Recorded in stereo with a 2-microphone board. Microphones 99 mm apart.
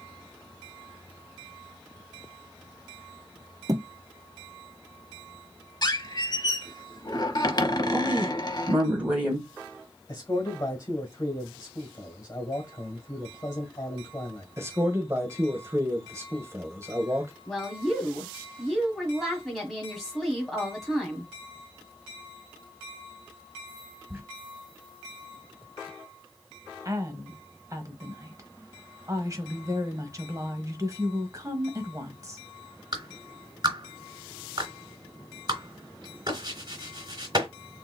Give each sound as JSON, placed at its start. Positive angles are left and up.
{"t": 3.7, "sound": "a thud", "side_deg": -40, "distance_m": 0.6}
{"t": 5.8, "sound": "a squeak", "side_deg": 45, "distance_m": 0.7}
{"t": 7.9, "sound": "a woman speaking", "side_deg": -10, "distance_m": 1.8}
{"t": 10.1, "sound": "a man speaking", "side_deg": 30, "distance_m": 1.6}
{"t": 14.6, "sound": "a man speaking", "side_deg": -30, "distance_m": 1.0}
{"t": 17.5, "sound": "a woman speaking", "side_deg": 0, "distance_m": 1.4}
{"t": 24.1, "sound": "a squeak", "side_deg": -25, "distance_m": 2.0}
{"t": 26.9, "sound": "a woman speaking", "side_deg": -35, "distance_m": 1.1}
{"t": 32.9, "sound": "a clap", "side_deg": -45, "distance_m": 2.5}